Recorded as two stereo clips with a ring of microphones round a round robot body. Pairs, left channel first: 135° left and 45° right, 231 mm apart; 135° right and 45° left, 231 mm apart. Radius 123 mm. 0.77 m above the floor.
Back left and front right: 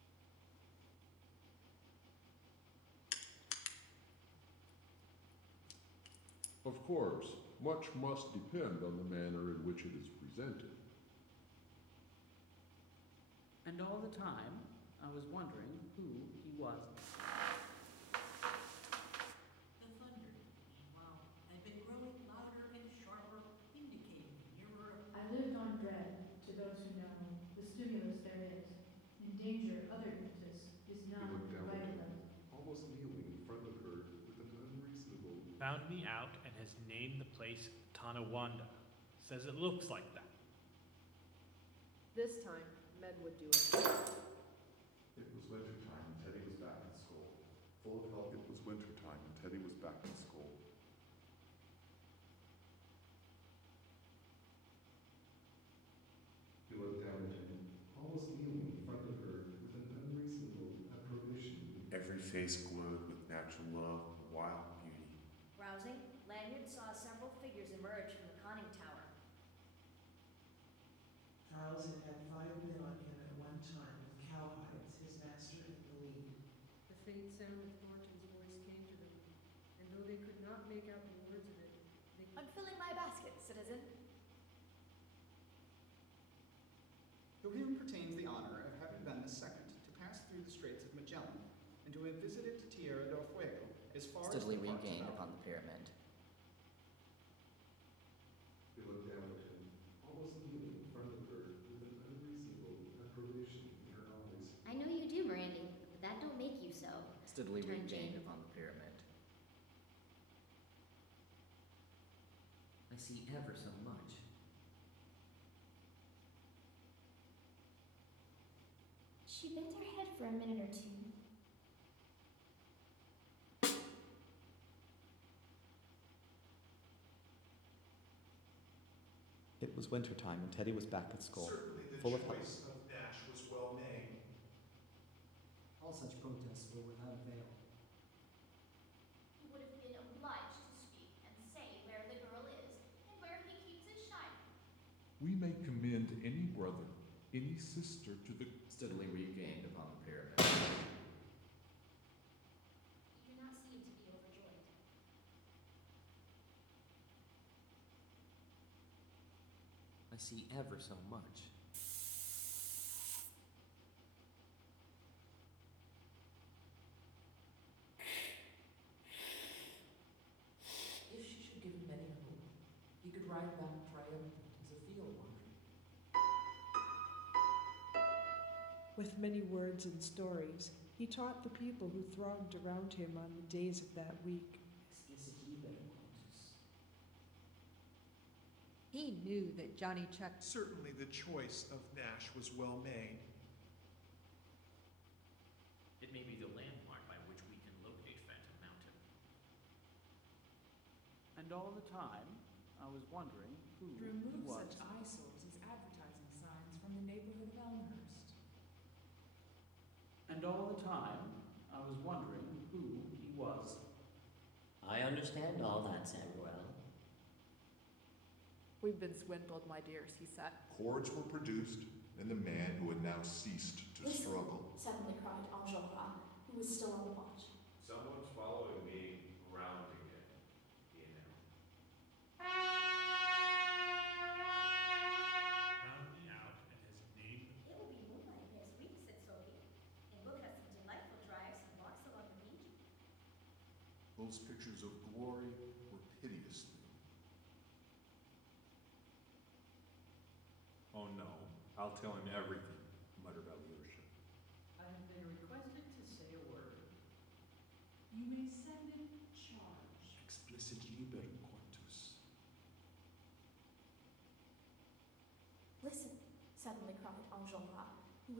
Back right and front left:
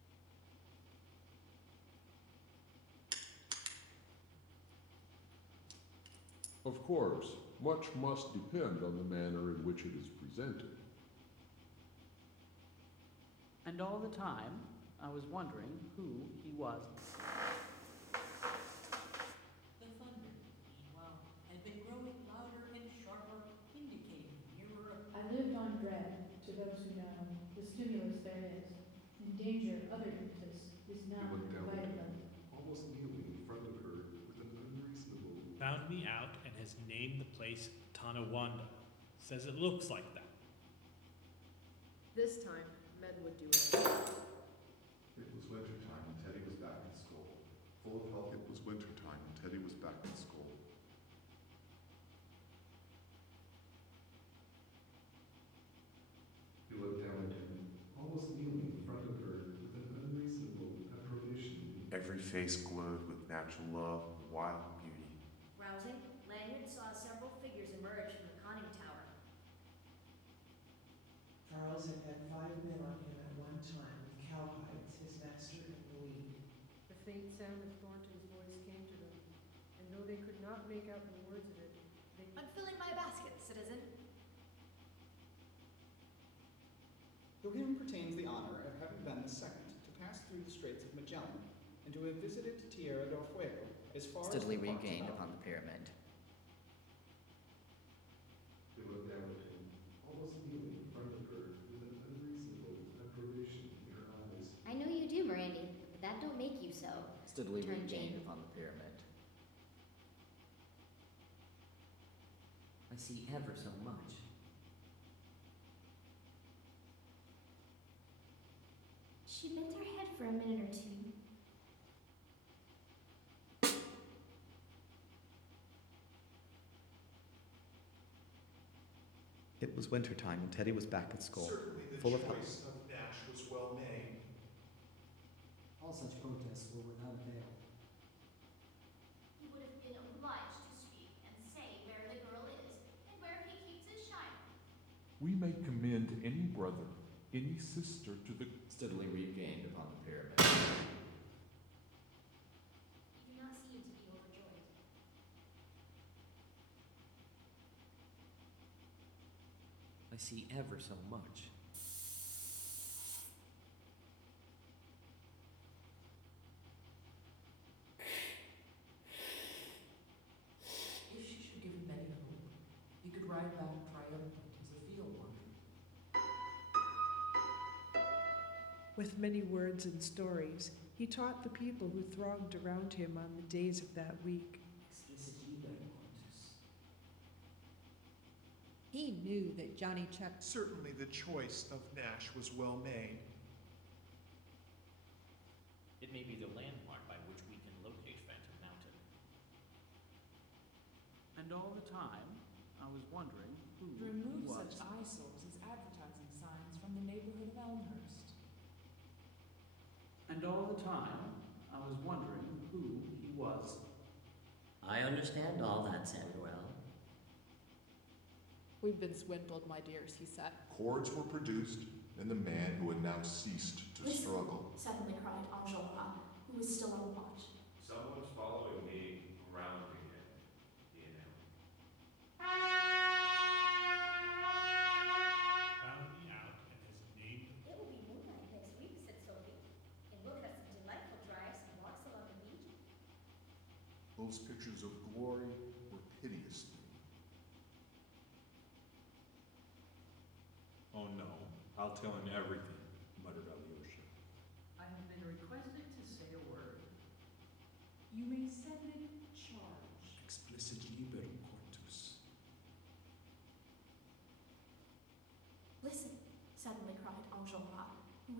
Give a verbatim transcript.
Of course, much must depend on the manner in which it is presented. And all the time, I was wondering who he was. The thunder, wow, had been growing louder and sharper, indicating nearer. I lived on dread, to those who know, the stimulus there is. In danger, other impetus is not provided. Almost kneeling in front of her with an unreasonable. Found me out and has named the place Tonawanda. Says it looks like that. This time, Med would do it. It was wintertime and Teddy was back in school. Full of health. It was wintertime and Teddy was back in school. He looked down at him, almost kneeling in front of her with an unreasonable approbation. Every face glowed with natural love and wild beauty. Rousing, Lanyard saw several figures emerge from the conning tower. Charles had had five men on him at one time, with Cowhides, his master, in the lead. The faint sound of Thornton's voice came to them, and though they could not make out the words of it, they... I'm filling my basket, citizen. To him pertains the honor of having been the second to pass through the Straits of Magellan, and to have visited Tierra del Fuego as far Steadily as regained upon the pyramid. He looked down at him, almost kneeling in front of her with an unreasonable approbation in her eyes. I know you do, Mirandy, but that don't make you so. Steadily regained upon the pyramid. I see ever so much. She bent her head for a minute or two. It was wintertime and Teddy was back at school. Certainly the full choice of, of Nash was well made. All such protests were without avail. He would have been obliged to speak and say where the girl is and where he keeps his shine. We may commend any brother, any sister to the... Steadily regained upon the pyramid. You do not seem to be overjoyed. I see ever so much. If she should give him any hope, he could ride back triumphant as a field wonder. With many words and stories, he taught the people who thronged around him on the days of that week. He knew that Johnny Chuck... Certainly the choice of Nash was well made. It may be the landmark by which we can locate Phantom Mountain. And all the time, I was wondering who Remove was. Such eyesores as advertising signs from the neighborhood of Elmhurst. And all the time, I was wondering who he was. I understand all that, Samuel. We've been swindled, my dears, he said. Chords were produced, and the man who had now ceased to Listen, struggle. Suddenly cried Enjolras, who was still on the watch. Someone's following me around again, he announced. Found me out and has named... It will be moonlight next week, said Sophie, and we'll have some delightful drives and walks along the beach. Those pictures of glory were piteous. Oh no, I'll tell him everything, muttered Alyosha. I have been requested to say a word. You may send in charge. Explicit liber cortus. Listen, suddenly cried Enjolras,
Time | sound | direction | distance
3.1 | crushing | 115° left | 0.6 m
6.7 | a man speaking | 175° left | 0.5 m
13.7 | a man speaking | 140° left | 0.7 m
17.0 | a crack | 35° right | 0.6 m
19.8 | a man speaking | 115° left | 2 m
25.1 | a woman speaking | 110° left | 1.5 m
31.2 | a man speaking | 50° left | 2 m
35.6 | a man speaking | 125° right | 0.7 m
42.1 | a woman speaking | 125° right | 1.1 m
43.5 | breaking glass | 15° right | 1.4 m
45.2 | a man speaking | 60° left | 4 m
48.3 | a man speaking | 145° right | 1.0 m
50.0 | a snare drum | 10° left | 1.2 m
56.7 | a man speaking | 60° left | 4 m
61.9 | a man speaking | 140° left | 1.1 m
65.6 | a woman speaking | 45° left | 1.4 m
71.5 | a woman speaking | 95° left | 2 m
76.9 | a woman speaking | 125° left | 1.3 m
82.4 | a woman speaking | 35° left | 1.4 m
87.4 | a man speaking | 70° right | 0.9 m
94.2 | a man speaking | 105° right | 0.7 m
98.8 | a man speaking | 45° left | 3 m
104.7 | a woman speaking | 175° left | 1.2 m
107.3 | a man speaking | 20° right | 0.7 m
112.9 | a man speaking | 120° left | 1.0 m
119.3 | a woman speaking | 20° left | 1.6 m
123.6 | a snare drum | 95° left | 0.6 m
129.6 | a man speaking | 165° right | 0.5 m
131.3 | a man speaking | 100° left | 2.5 m
135.8 | a man speaking | 20° right | 1.7 m
139.4 | a woman speaking | 50° left | 3.5 m
145.2 | a man speaking | 125° left | 0.6 m
148.7 | a man speaking | 95° left | 0.9 m
150.4 | a gunshot | 70° left | 0.7 m
153.1 | a woman speaking | 85° left | 3 m
160.1 | a man speaking | 75° left | 0.6 m
161.7 | a hiss | 30° right | 0.6 m
168.0 | a hiss | 150° left | 1.0 m
171.1 | a woman speaking | 25° left | 2.5 m
176.1 | a piano | straight ahead | 0.5 m
179.0 | a woman speaking | 170° right | 0.6 m
184.8 | a woman speaking | 40° left | 2 m
188.9 | a woman speaking | 35° left | 0.6 m
190.4 | a man speaking | 90° left | 0.8 m
196.0 | a man speaking | 110° left | 1.2 m
201.4 | a man speaking | 35° left | 0.7 m
204.0 | a woman speaking | 105° left | 1.5 m
210.3 | a man speaking | straight ahead | 1.8 m
214.8 | a man speaking | 75° left | 1.1 m
218.8 | a woman speaking | 120° right | 0.6 m
220.6 | a man speaking | 105° left | 1.1 m
224.0 | a woman speaking | 65° left | 3 m
227.8 | a man speaking | 55° left | 2.5 m
232.4 | a trumpet | 45° left | 3 m
235.8 | a man speaking | 15° right | 1.8 m
237.6 | a woman speaking | 95° left | 2 m
244.2 | a man speaking | straight ahead | 1.1 m
250.9 | a man speaking | 155° right | 1.0 m
254.8 | a man speaking | 70° left | 2.5 m
258.1 | a woman speaking | 130° left | 4 m
260.2 | a woman speaking | 140° right | 1.2 m
265.8 | a woman speaking | 35° left | 1.4 m